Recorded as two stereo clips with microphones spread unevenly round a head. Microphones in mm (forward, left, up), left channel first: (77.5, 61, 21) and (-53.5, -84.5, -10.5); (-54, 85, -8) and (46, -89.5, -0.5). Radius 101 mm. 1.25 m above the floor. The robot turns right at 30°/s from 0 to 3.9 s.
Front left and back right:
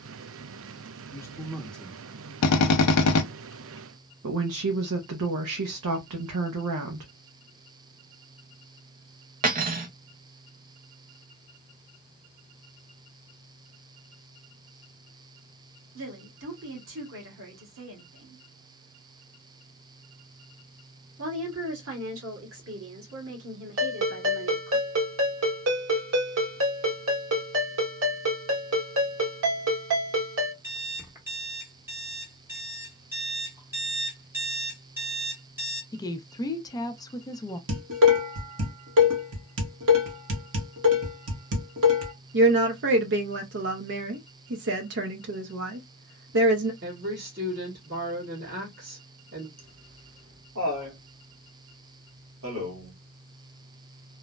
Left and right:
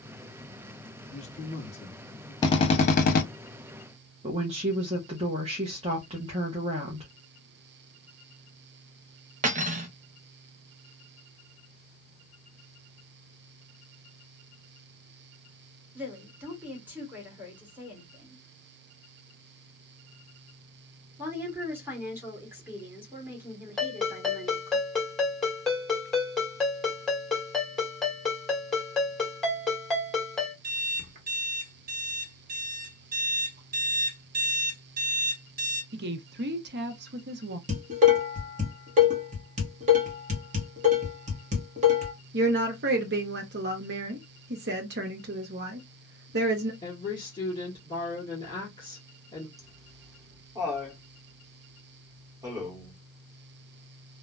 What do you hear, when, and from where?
1.1 s a man speaking: 125° left, 0.7 m; by 2.3 s 165° left, 0.7 m
2.4 s a drill: 50° left, 0.6 m; by 3.2 s 75° left, 0.6 m
4.2 s a woman speaking: 125° right, 0.6 m
9.4 s cutlery clinking: 90° right, 0.6 m
15.9 s a woman speaking: 145° right, 1.5 m
21.2 s a woman speaking: 140° right, 1.6 m
23.8 s a ringtone: 150° right, 1.5 m
30.6 s an alarm clock: 45° right, 1.0 m
35.9 s a woman speaking: 20° right, 0.5 m
37.7 s dishes clattering: 110° right, 1.0 m
42.3 s a woman speaking: 100° right, 0.6 m
46.8 s a woman speaking: 170° right, 1.7 m
49.6 s laughter: 135° right, 1.4 m